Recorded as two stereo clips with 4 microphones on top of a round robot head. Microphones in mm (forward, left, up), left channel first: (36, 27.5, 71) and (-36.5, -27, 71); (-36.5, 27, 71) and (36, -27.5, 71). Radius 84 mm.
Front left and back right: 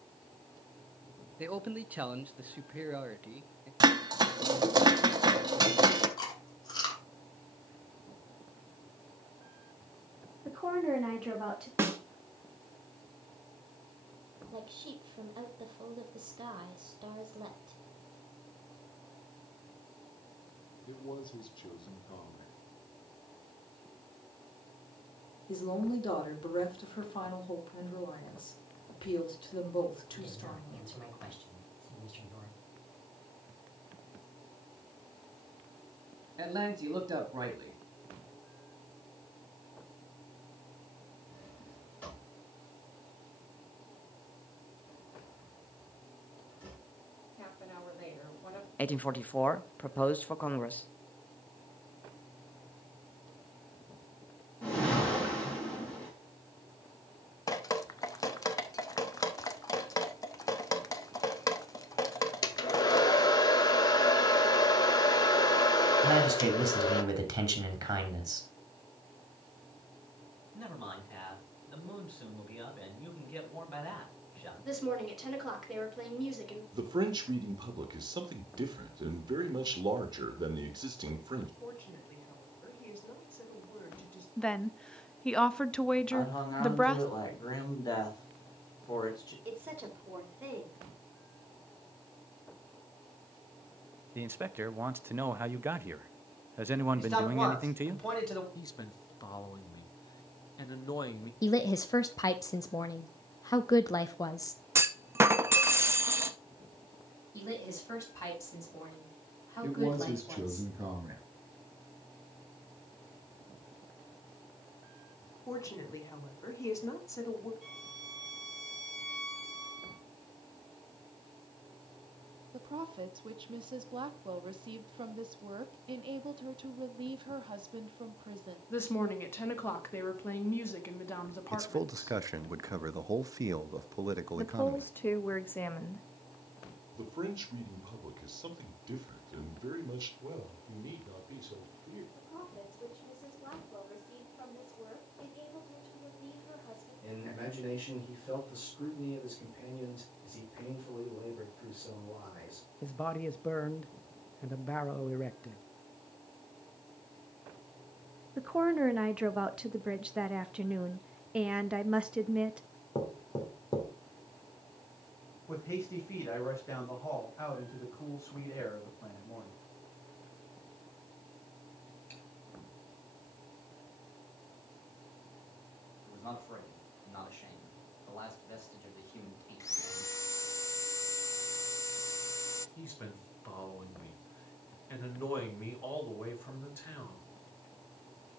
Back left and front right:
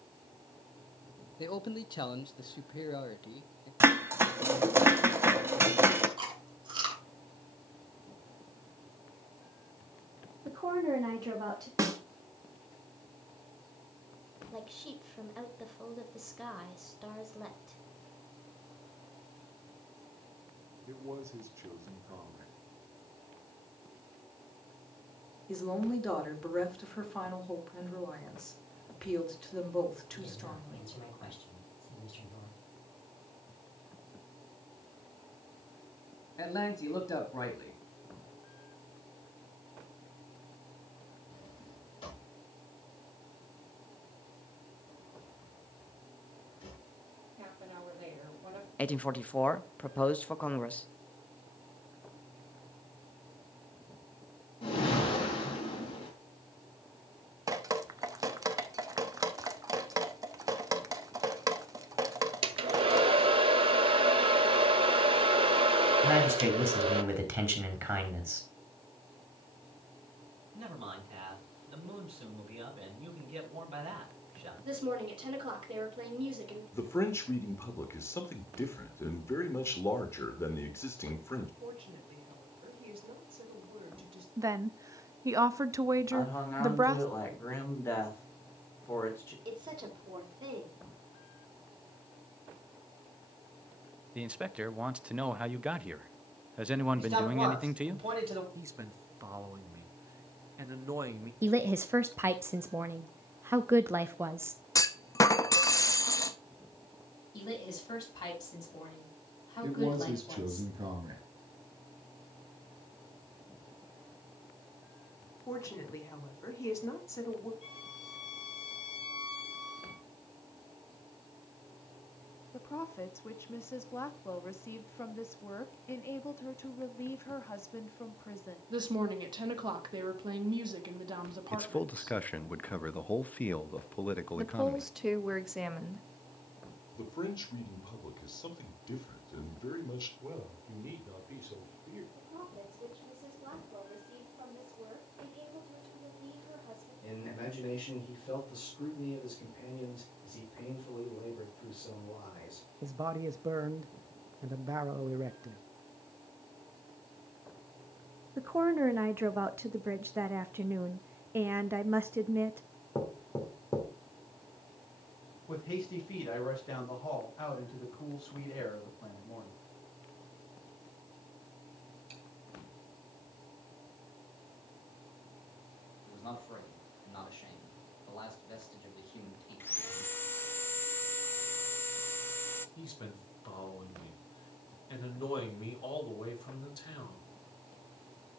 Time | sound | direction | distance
1.4 | a man speaking | 145° left | 0.8 m
3.8 | dishes clattering | 100° right | 0.7 m
6.2 | chewing | 5° right | 2.5 m
10.4 | a woman speaking | 65° right | 1.6 m
11.8 | a snare drum | 85° right | 1.2 m
14.5 | a woman speaking | 125° right | 1.6 m
20.9 | a man speaking | 20° left | 1.8 m
25.5 | a woman speaking | 60° left | 2.5 m
30.1 | a woman speaking | 115° left | 6.5 m
36.4 | a man speaking | straight behind | 1.7 m
41.3 | a drawer | 110° left | 6 m
47.4 | a woman speaking | 30° right | 3 m
48.8 | a man speaking | 85° left | 0.7 m
54.6 | a whoosh | 115° left | 3 m
57.5 | dripping | straight ahead | 0.9 m
62.4 | a hair dryer | 10° right | 0.6 m
66.0 | a man speaking | 95° right | 2.5 m
70.5 | a man speaking | 40° right | 4 m
74.6 | a woman speaking | 55° right | 3.5 m
76.7 | a man speaking | 165° right | 1.4 m
81.6 | a woman speaking | 35° right | 3.5 m
84.4 | a woman speaking | 35° right | 0.6 m
86.1 | a man speaking | 80° left | 2.5 m
89.5 | a woman speaking | 75° right | 2.5 m
94.2 | a man speaking | 105° right | 0.6 m
97.0 | a man speaking | 45° right | 4.5 m
98.5 | a man speaking | 10° left | 0.8 m
101.4 | a woman speaking | 15° left | 0.6 m
104.8 | a clunk | 170° left | 0.7 m
107.3 | a woman speaking | 95° left | 5 m
109.6 | a man speaking | 80° right | 4.5 m
115.5 | a woman speaking | 90° left | 2.5 m
117.6 | a violin | 120° left | 3 m
122.5 | a woman speaking | 160° right | 1.0 m
128.7 | a woman speaking | 20° right | 1.6 m
131.5 | a man speaking | 155° right | 0.5 m
134.4 | a woman speaking | 40° left | 0.8 m
136.9 | a man speaking | 170° left | 1.4 m
140.2 | a man speaking | 100° right | 1.8 m
142.2 | a woman speaking | 30° right | 2.5 m
147.0 | a man speaking | 105° left | 4 m
152.8 | a man speaking | 30° right | 0.5 m
158.4 | a woman speaking | 75° right | 0.5 m
162.9 | knocking | 80° left | 1.6 m
165.5 | a man speaking | 95° left | 4 m
172.1 | chewing | 30° right | 2.5 m
176.1 | a man speaking | 100° left | 4.5 m
179.6 | sawing | 80° left | 0.6 m
182.8 | a man speaking | 105° left | 2.5 m